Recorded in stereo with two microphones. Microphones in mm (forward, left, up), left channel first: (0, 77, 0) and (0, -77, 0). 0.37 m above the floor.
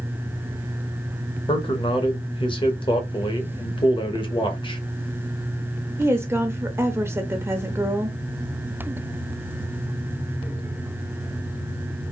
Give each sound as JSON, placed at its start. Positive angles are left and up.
{"t": 1.5, "sound": "a man speaking", "side_deg": 35, "distance_m": 1.0}
{"t": 6.0, "sound": "a woman speaking", "side_deg": -15, "distance_m": 0.8}